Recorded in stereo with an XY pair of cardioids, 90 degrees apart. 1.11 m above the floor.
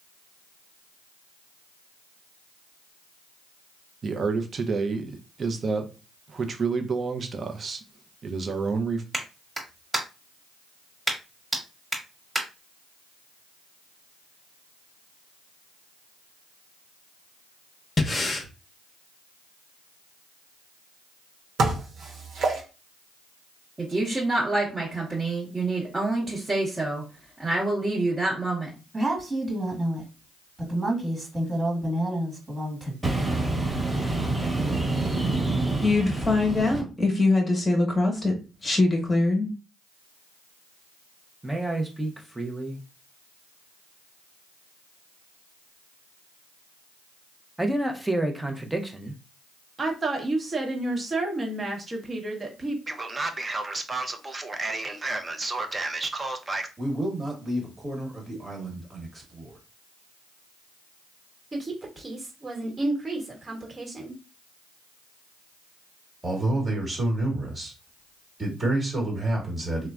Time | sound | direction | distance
4.0 | a man speaking | 45° right | 0.6 m
9.1 | a clap | 10° right | 1.2 m
18.0 | breathing | 30° left | 0.7 m
21.6 | dishes clattering | 70° right | 1.0 m
23.8 | a woman speaking | 25° right | 1.1 m
28.9 | a woman speaking | 30° right | 1.6 m
33.0 | a bird | 20° right | 1.3 m
35.8 | a woman speaking | 20° left | 1.1 m
41.4 | a man speaking | 15° right | 0.6 m
47.6 | a man speaking | 10° right | 0.6 m
49.8 | a woman speaking | 35° right | 1.0 m
52.9 | a man speaking | 25° right | 0.6 m
56.8 | a man speaking | 20° right | 1.3 m
61.5 | a woman speaking | 30° right | 1.3 m
66.2 | a man speaking | 25° right | 1.4 m